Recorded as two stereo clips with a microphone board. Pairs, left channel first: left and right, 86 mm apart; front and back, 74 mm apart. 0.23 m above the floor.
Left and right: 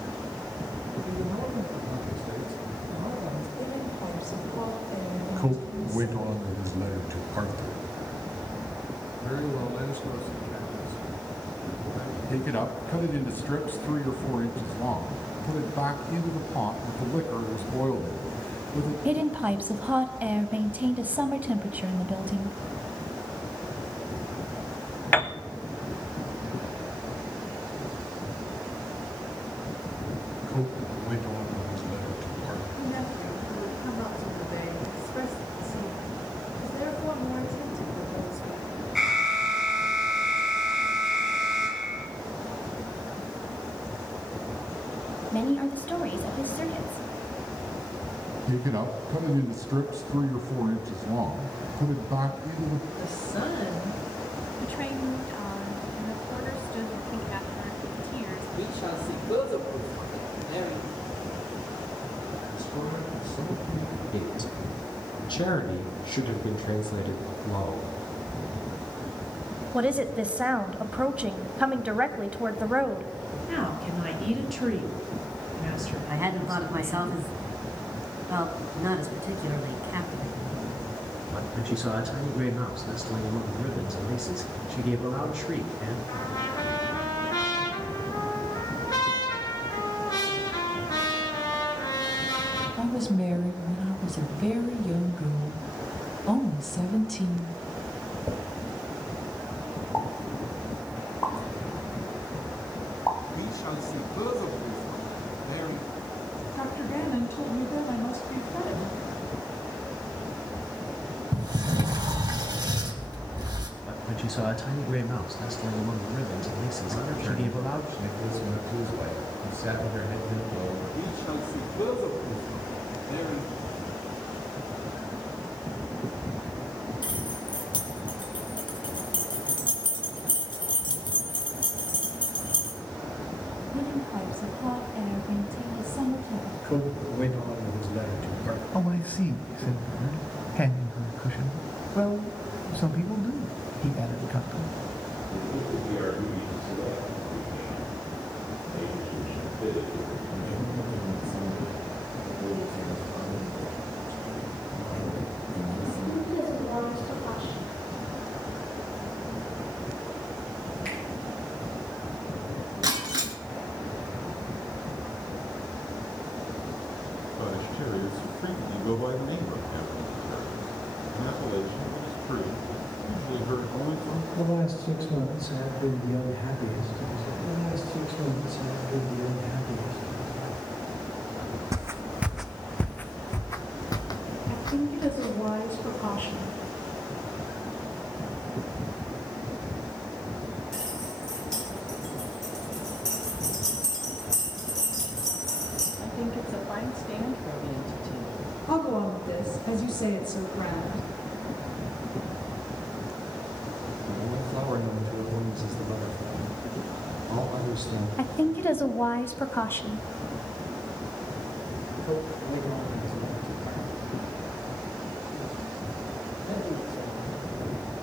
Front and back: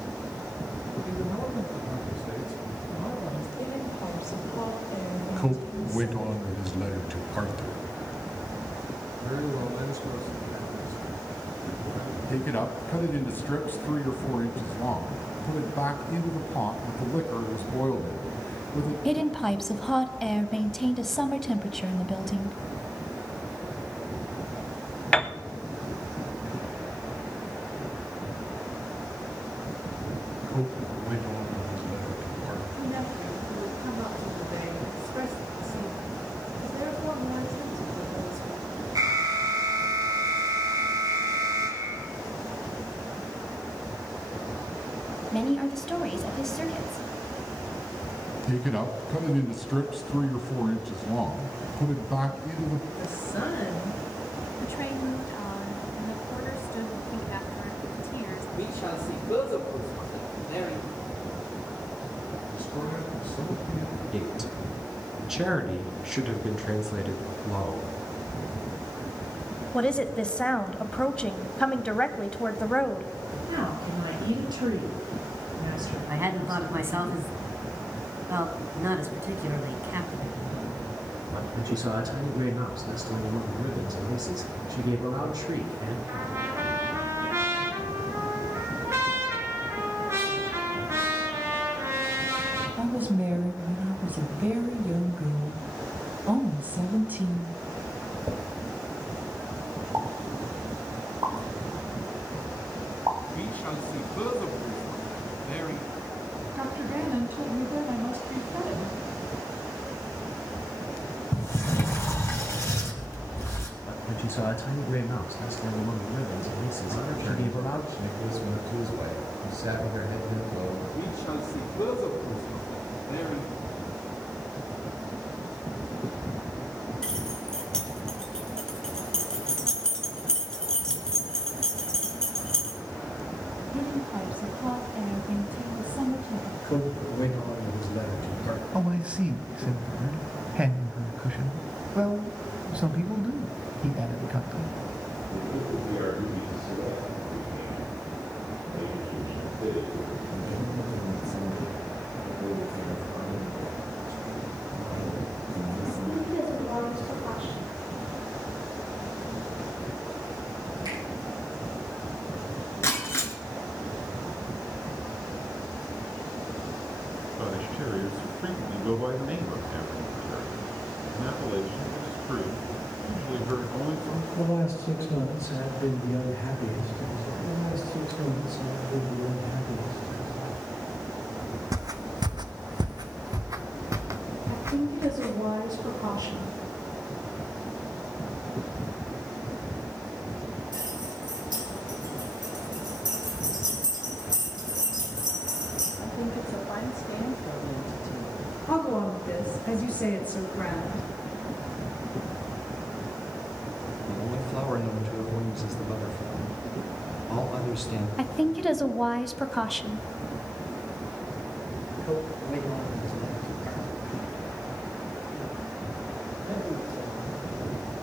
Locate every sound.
1.1 s a man speaking: 115° right, 1.8 m; by 3.5 s 85° right, 3 m
3.6 s a woman speaking: 50° left, 6.5 m
5.4 s a man speaking: 100° right, 1.3 m
9.2 s a man speaking: 155° left, 2.5 m
12.3 s a man speaking: 40° left, 1.6 m
19.1 s a woman speaking: 80° right, 1.0 m
25.1 s a piano: 60° left, 0.8 m
30.5 s a man speaking: 170° left, 1.6 m
32.8 s a woman speaking: 145° left, 2.5 m
39.0 s an alarm: 175° right, 2.5 m
45.3 s a woman speaking: 75° left, 1.4 m
48.5 s a man speaking: 90° right, 1.3 m
53.0 s a woman speaking: 55° left, 3 m
54.6 s a woman speaking: 35° left, 1.3 m
58.6 s a man speaking: 60° left, 6 m
62.5 s a man speaking: 65° left, 5 m
64.1 s a man speaking: 95° left, 2.5 m
69.7 s a woman speaking: 45° right, 1.0 m
73.5 s a woman speaking: straight behind, 4 m
76.1 s a woman speaking: 140° right, 1.5 m
81.3 s a man speaking: 170° right, 3 m
86.1 s a trumpet: 130° left, 3 m
92.8 s a woman speaking: 175° left, 1.6 m
98.3 s a drawer: 150° right, 1.9 m
99.9 s a pop: 150° left, 2 m
103.3 s a man speaking: 65° left, 1.5 m
106.5 s a woman speaking: 135° left, 1.6 m
111.3 s a sliding door: 50° right, 3.5 m
113.8 s a man speaking: 10° left, 1.1 m
116.9 s a man speaking: 150° right, 4.5 m
121.0 s a man speaking: 50° left, 5.5 m
127.0 s keys jangling: 80° left, 2.5 m
133.7 s a woman speaking: 130° right, 1.3 m
136.6 s a man speaking: 25° left, 3.5 m
138.7 s a man speaking: 135° left, 1.1 m
145.3 s a man speaking: 160° left, 8.5 m
150.3 s a man speaking: 150° left, 6.5 m
155.9 s a woman speaking: 105° left, 7.5 m
160.8 s a finger snap: 165° left, 8.5 m
162.8 s breaking glass: 50° right, 2 m
167.4 s a man speaking: 115° left, 2.5 m
174.3 s a man speaking: 45° left, 5 m
177.4 s a man speaking: 175° right, 4.5 m
181.7 s footsteps: 140° right, 0.7 m; by 185.4 s 125° left, 1.9 m
184.5 s a woman speaking: 155° left, 5 m
190.7 s keys jangling: 175° left, 8.5 m
196.0 s a woman speaking: 15° left, 1.3 m
198.7 s a woman speaking: 70° left, 4 m
204.1 s a man speaking: 90° right, 3 m
208.2 s a woman speaking: 90° left, 1.0 m
212.0 s a man speaking: 75° left, 4 m
216.4 s a man speaking: 120° left, 7 m